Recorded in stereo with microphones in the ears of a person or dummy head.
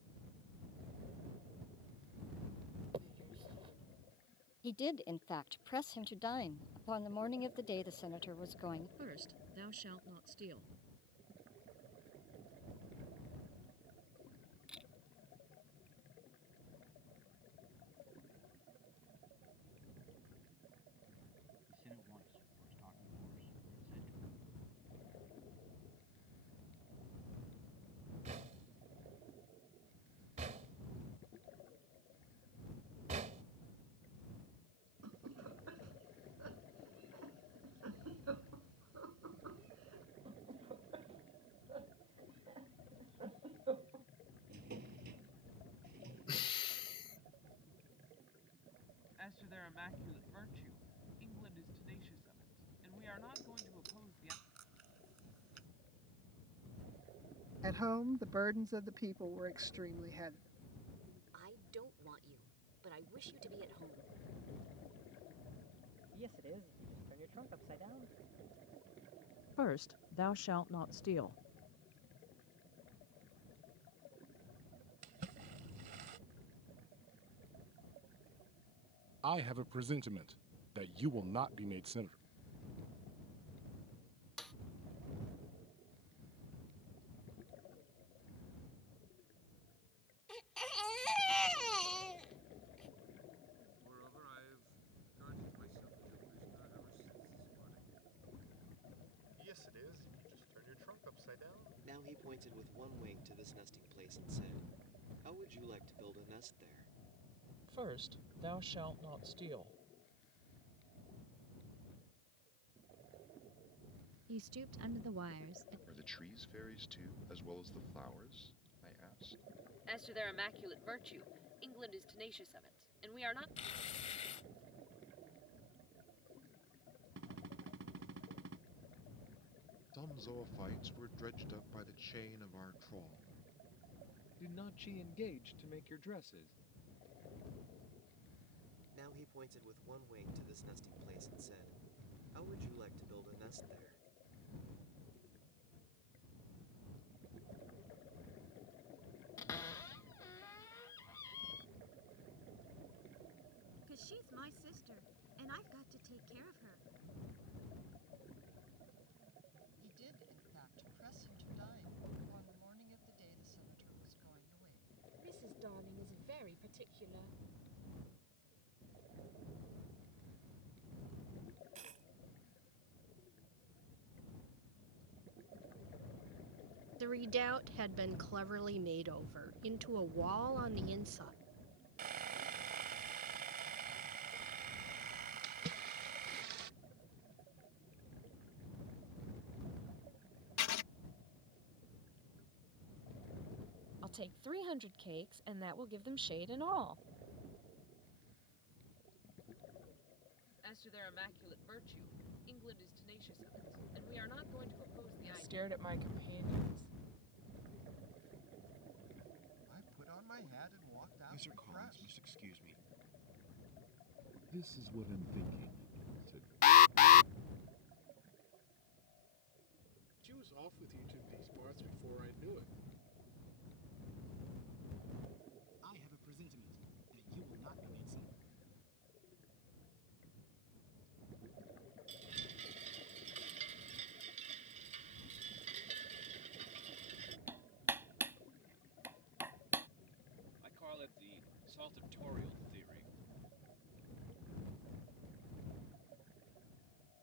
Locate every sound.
2.9 s a finger snap: 25° right (ahead or behind)
4.6 s a woman speaking: 20° left (ahead or behind)
9.0 s a woman speaking: 50° right (ahead or behind)
14.7 s a camera shutter: 5° right (ahead or behind)
21.7 s a man speaking: 5° right (ahead or behind)
28.2 s knocking: 40° right (ahead or behind)
35.0 s laughter: 80° right
40.2 s laughter: 35° right (ahead or behind)
44.5 s a drawer: 55° right (ahead or behind)
46.3 s breathing: 25° left (ahead or behind)
49.2 s a woman speaking: 5° right (ahead or behind)
53.4 s a pop: 85° right
57.6 s a woman speaking: 25° right (ahead or behind)
61.3 s a woman speaking: 65° right (ahead or behind)
66.1 s a man speaking: 35° right (ahead or behind)
69.6 s a woman speaking: 70° left (ahead or behind)
75.0 s a splash: 35° right (ahead or behind)
79.2 s a man speaking: 30° right (ahead or behind)
84.4 s a snare drum: centre (ahead or behind)
90.3 s a baby crying: centre (ahead or behind)
93.8 s a man speaking: 65° right (ahead or behind)
99.4 s a man speaking: 90° right
101.8 s a man speaking: 45° right (ahead or behind)
107.7 s a woman speaking: 25° right (ahead or behind)
114.3 s a woman speaking: 75° right (ahead or behind)
115.9 s a man speaking: 5° left (ahead or behind)
119.9 s a woman speaking: 5° right (ahead or behind)
123.6 s tearing paper: 30° left (ahead or behind)
127.2 s a gunshot: 65° right (ahead or behind)
129.9 s a man speaking: 20° left (ahead or behind)
134.4 s a man speaking: 40° left (ahead or behind)
138.9 s a man speaking: 60° right (ahead or behind)
149.4 s a cupboard door: 15° left (ahead or behind)
153.9 s a woman speaking: 80° right
159.8 s a woman speaking: 75° right (ahead or behind)
165.2 s a woman speaking: 60° right (ahead or behind)
171.8 s a dropped coin: 40° right (ahead or behind)
177.0 s a woman speaking: 75° right (ahead or behind)
182.0 s sawing: 45° right (ahead or behind)
185.4 s a splash: 55° right (ahead or behind)
190.6 s writing: 80° left
194.0 s a woman speaking: 25° right (ahead or behind)
200.6 s a woman speaking: 20° left (ahead or behind)
205.2 s a woman speaking: 25° right (ahead or behind)
209.7 s a man speaking: 80° right
211.3 s a man speaking: 55° right (ahead or behind)
214.5 s a man speaking: 15° right (ahead or behind)
216.6 s an alarm: 45° left (ahead or behind)
220.2 s a man speaking: 65° right (ahead or behind)
225.8 s a man speaking: 65° right (ahead or behind)
232.1 s a chime: 35° right (ahead or behind)
237.5 s hammering: 10° right (ahead or behind)
240.6 s a man speaking: 45° right (ahead or behind)